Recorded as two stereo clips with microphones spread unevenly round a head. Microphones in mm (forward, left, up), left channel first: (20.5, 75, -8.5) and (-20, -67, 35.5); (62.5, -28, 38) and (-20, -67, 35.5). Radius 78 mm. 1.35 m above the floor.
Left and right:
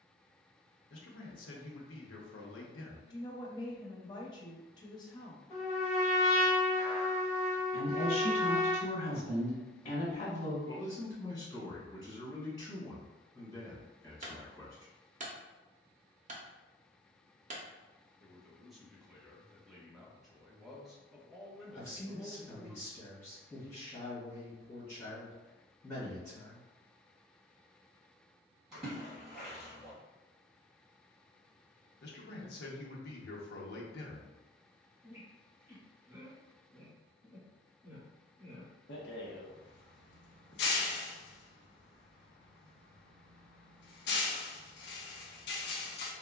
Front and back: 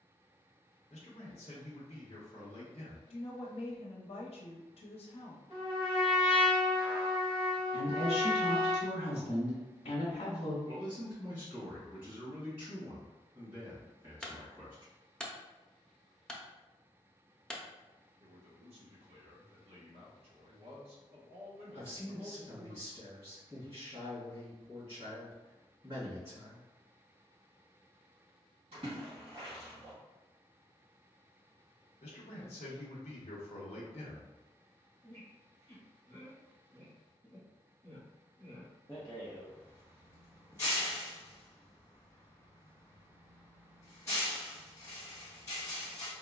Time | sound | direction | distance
0.9 | a man speaking | 70° left | 0.8 m
3.1 | a woman speaking | 15° left | 0.7 m
5.5 | a trumpet | 145° left | 1.6 m
7.7 | a woman speaking | 35° left | 1.0 m
10.6 | a man speaking | 140° left | 1.9 m
14.2 | a clunk | 55° right | 0.6 m
18.2 | a man speaking | 170° left | 0.8 m
21.8 | a man speaking | 145° left | 2.0 m
28.7 | a splash | 175° right | 1.9 m
32.0 | a man speaking | 50° left | 0.8 m
35.0 | a squeak | 175° left | 1.8 m
38.9 | a rattle | 100° left | 0.6 m